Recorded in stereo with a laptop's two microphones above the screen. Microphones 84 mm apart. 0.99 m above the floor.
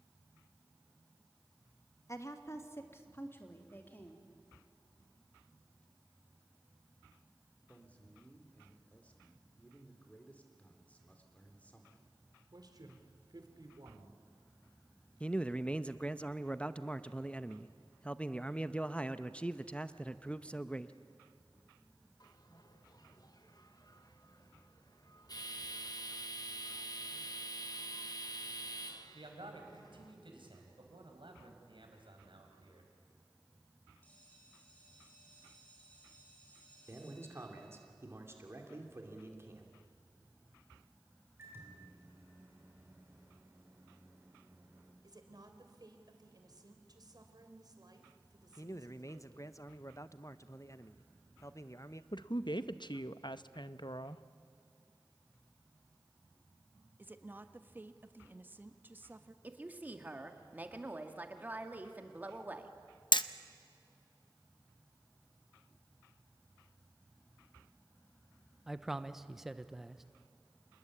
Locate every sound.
2.1 s a woman speaking: 40° left (ahead or behind), 1.6 m; by 4.3 s 20° left (ahead or behind), 3 m
7.7 s a man speaking: 15° left (ahead or behind), 4 m
12.5 s a man speaking: 55° right (ahead or behind), 3.5 m
15.2 s a man speaking: 15° left (ahead or behind), 0.8 m
22.2 s a bell: 50° left (ahead or behind), 1.2 m
29.1 s a man speaking: 85° right, 4.5 m
34.0 s a bell: 20° left (ahead or behind), 4.5 m
36.9 s a man speaking: 30° right (ahead or behind), 2.5 m
41.4 s a microwave: 30° right (ahead or behind), 3 m
45.0 s a woman speaking: 55° right (ahead or behind), 3.5 m
48.6 s a man speaking: 40° left (ahead or behind), 0.9 m
52.1 s a woman speaking: 65° left (ahead or behind), 0.7 m
57.0 s a woman speaking: 25° right (ahead or behind), 1.5 m
59.4 s a woman speaking: 20° right (ahead or behind), 2.5 m
63.1 s hammering: 70° left (ahead or behind), 0.6 m
68.7 s a man speaking: 5° right (ahead or behind), 0.7 m